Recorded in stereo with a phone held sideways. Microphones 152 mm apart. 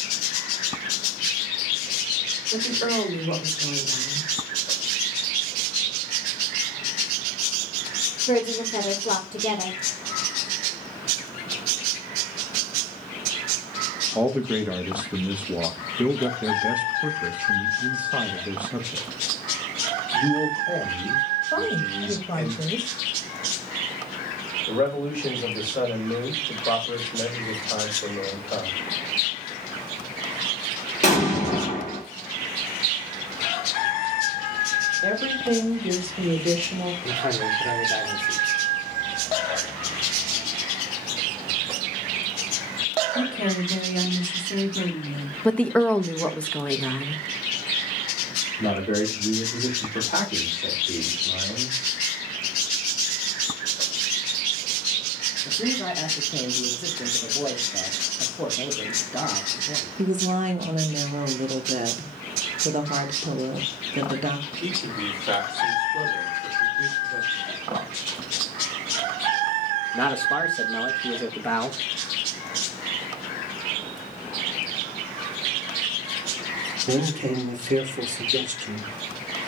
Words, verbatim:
If Earl knew what was going on. Birds of a feather flock together. All the great artists in this walk build up their best portraits from the inside of their subject. You will call me. Fine, replied Grace. The revolutions of the sun and moon, the properest measures of time for mankind. Everything gives me additional. I carry a very unnecessary burden. But the Earl knew what was going on. Not a very convenient position for packing, said he, smiling. As soon as I ascertained the existence of a Boy Scout, of course I would have stopped. He was lying on a narrow little bed with a hard pillow that the doctor. Each of these facts is struggling for complete possession. Not a spar, said Melick, who was at the bow. Then came the fearful suggestion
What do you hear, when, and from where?
2.5 s a woman speaking: 65° left (ahead or behind), 2.5 m
8.3 s a woman speaking: 55° left (ahead or behind), 1.1 m
14.2 s a man speaking: 10° right (ahead or behind), 0.7 m
20.1 s a man speaking: 60° left (ahead or behind), 2.5 m
21.5 s a woman speaking: 25° left (ahead or behind), 1.1 m
24.7 s a man speaking: 55° left (ahead or behind), 2.5 m
31.0 s an explosion: 50° left (ahead or behind), 1.8 m
35.0 s a woman speaking: 35° right (ahead or behind), 1.4 m
37.0 s a man speaking: 55° left (ahead or behind), 1.9 m
43.1 s a woman speaking: 55° left (ahead or behind), 1.2 m
45.5 s a woman speaking: 10° left (ahead or behind), 0.6 m
48.6 s a man speaking: 60° left (ahead or behind), 2 m
55.5 s a man speaking: 15° left (ahead or behind), 1.1 m
60.0 s a woman speaking: 50° right (ahead or behind), 0.7 m
64.6 s a man speaking: 35° right (ahead or behind), 1.4 m
69.9 s a man speaking: 10° left (ahead or behind), 0.7 m
76.9 s a man speaking: 50° right (ahead or behind), 0.9 m